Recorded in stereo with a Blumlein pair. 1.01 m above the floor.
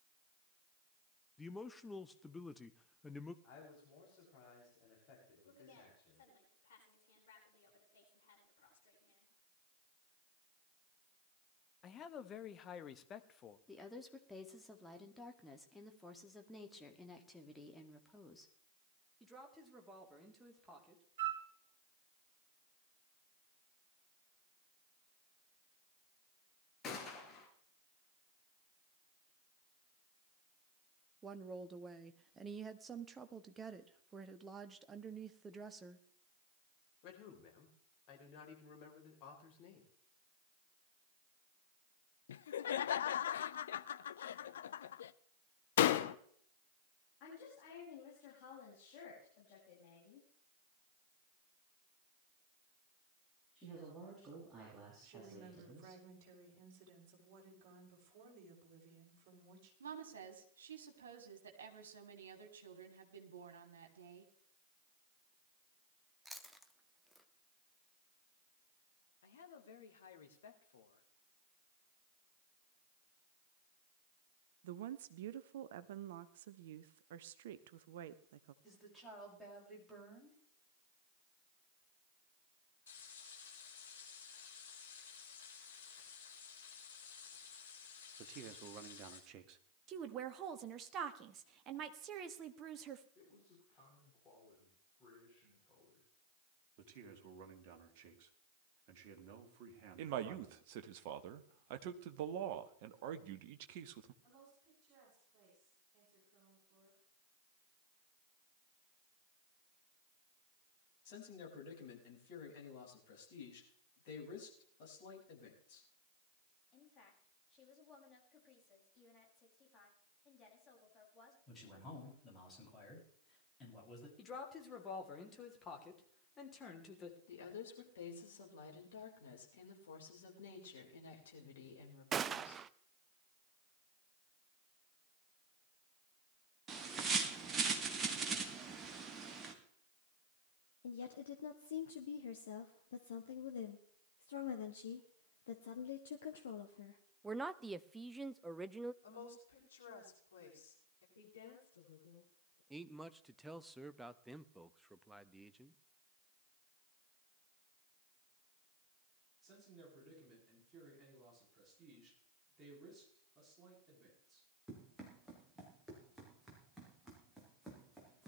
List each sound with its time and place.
1.4 s a man speaking: 10° left, 0.8 m
3.4 s a man speaking: 35° left, 7 m
5.4 s a woman speaking: 55° left, 9.5 m
11.8 s a man speaking: 30° left, 1.0 m
13.7 s a woman speaking: 10° left, 2 m
19.2 s a man speaking: 5° right, 3.5 m
21.2 s a flute: 60° right, 1.5 m
26.8 s a gunshot: 30° left, 3 m
31.2 s a woman speaking: 15° right, 1.3 m
37.0 s a man speaking: 40° left, 3.5 m
42.3 s laughter: 60° left, 0.6 m
45.8 s a door slam: 55° left, 0.7 m
47.2 s a woman speaking: 40° left, 6.5 m
53.5 s a man speaking: 5° right, 7 m
55.0 s a woman speaking: 40° right, 6 m
59.8 s a woman speaking: 65° right, 3 m
66.2 s chewing: straight ahead, 1.2 m
69.2 s a man speaking: 60° left, 2 m
74.6 s a woman speaking: 55° right, 0.7 m
78.6 s a woman speaking: straight ahead, 6.5 m
82.9 s frying: 60° left, 8 m
88.2 s a man speaking: 35° right, 1.6 m
89.9 s a woman speaking: 30° right, 1.2 m
93.2 s a man speaking: 20° left, 8 m
96.8 s a man speaking: 45° right, 2.5 m
100.0 s a man speaking: 50° right, 1.2 m
104.2 s a woman speaking: 20° right, 8.5 m
111.0 s a man speaking: 45° left, 6 m
116.7 s a woman speaking: 20° left, 6.5 m
121.5 s a man speaking: 20° left, 6.5 m
124.2 s a man speaking: 25° left, 3 m
127.3 s a woman speaking: 60° left, 4.5 m
132.1 s a gunshot: 20° right, 0.5 m
136.7 s a bird: 20° right, 2 m
140.8 s a woman speaking: 60° left, 1.2 m
147.2 s a man speaking: 10° right, 0.7 m
149.0 s a woman speaking: 60° left, 9 m
151.2 s a woman speaking: 70° left, 9 m
152.7 s a man speaking: 5° right, 0.8 m
159.4 s a man speaking: 10° right, 8.5 m
164.7 s running footsteps: 5° right, 4.5 m